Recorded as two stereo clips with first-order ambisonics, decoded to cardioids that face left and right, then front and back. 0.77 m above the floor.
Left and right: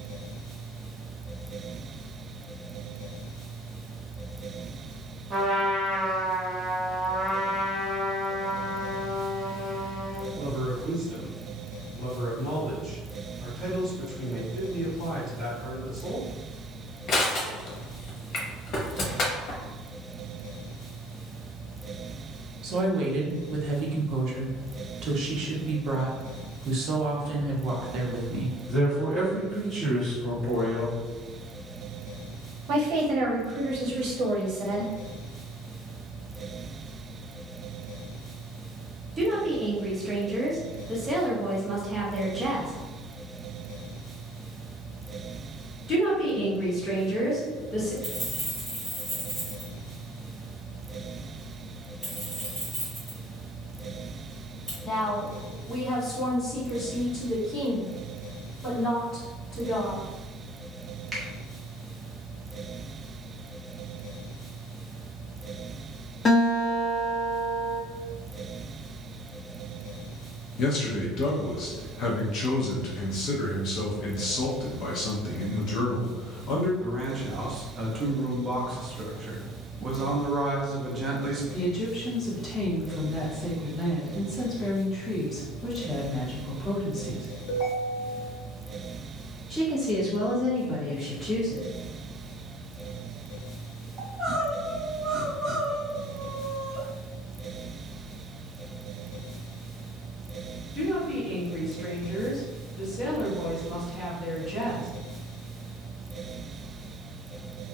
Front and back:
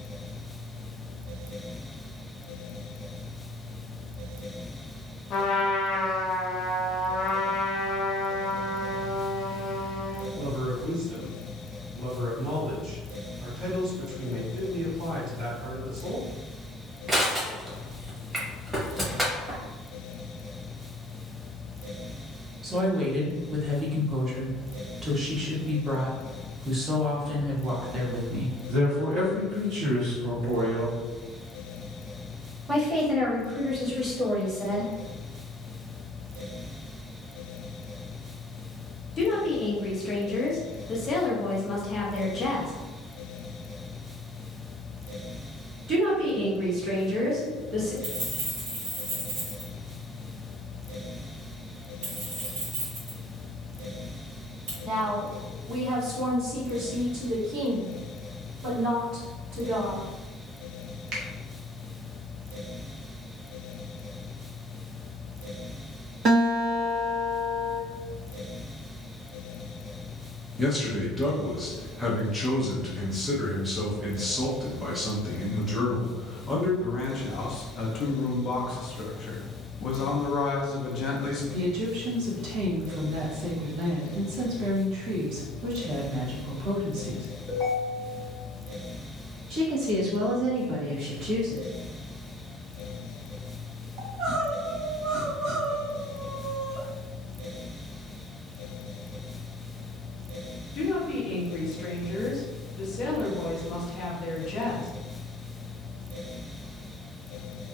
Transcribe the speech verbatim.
Lover of wisdom, lover of knowledge, are titles which we may fitly apply to that part of the soul. So I waited with heavy composure till she should be brought, who so often had walked there with me. Therefore every creature is corporeal. My faith in our recruiters is restored, he said. Do not be angry, strangers. The sailor boys must have their jet. Do not be angry, strangers. The sa- Now, we have sworn secrecy to the king, but not to God. Yesterday, Douglas, having chosen to consider himself insulted by something in the journal, under the ranch house, a two-room box structure, was on the rise of a gently... The Egyptians obtained from that sacred land incense-bearing trees, which had magical potencies. She can see as well as anybody if she chooses. Do not be angry, strangers. The sailor boys must have their jet.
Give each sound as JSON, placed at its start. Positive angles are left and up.
{"t": 5.3, "sound": "a trumpet", "azimuth_deg": -30, "distance_m": 0.9}
{"t": 10.3, "sound": "a man speaking", "azimuth_deg": 175, "distance_m": 1.8}
{"t": 17.1, "sound": "crushing", "azimuth_deg": 115, "distance_m": 0.7}
{"t": 22.6, "sound": "a woman speaking", "azimuth_deg": -115, "distance_m": 0.7}
{"t": 28.7, "sound": "a man speaking", "azimuth_deg": 180, "distance_m": 1.7}
{"t": 32.7, "sound": "a woman speaking", "azimuth_deg": -105, "distance_m": 0.9}
{"t": 39.2, "sound": "a woman speaking", "azimuth_deg": -20, "distance_m": 0.6}
{"t": 45.9, "sound": "a woman speaking", "azimuth_deg": 145, "distance_m": 1.2}
{"t": 48.0, "sound": "keys jangling", "azimuth_deg": 180, "distance_m": 1.7}
{"t": 54.8, "sound": "a woman speaking", "azimuth_deg": 155, "distance_m": 1.5}
{"t": 61.1, "sound": "a finger snap", "azimuth_deg": -170, "distance_m": 0.7}
{"t": 66.2, "sound": "a guitar", "azimuth_deg": 150, "distance_m": 1.1}
{"t": 70.6, "sound": "a man speaking", "azimuth_deg": 95, "distance_m": 0.7}
{"t": 76.8, "sound": "a man speaking", "azimuth_deg": -35, "distance_m": 0.6}
{"t": 81.5, "sound": "a woman speaking", "azimuth_deg": 165, "distance_m": 0.9}
{"t": 87.5, "sound": "a ringtone", "azimuth_deg": 90, "distance_m": 1.1}
{"t": 89.5, "sound": "a woman speaking", "azimuth_deg": 155, "distance_m": 0.9}
{"t": 94.0, "sound": "crying", "azimuth_deg": -160, "distance_m": 0.8}
{"t": 100.8, "sound": "a woman speaking", "azimuth_deg": 45, "distance_m": 0.7}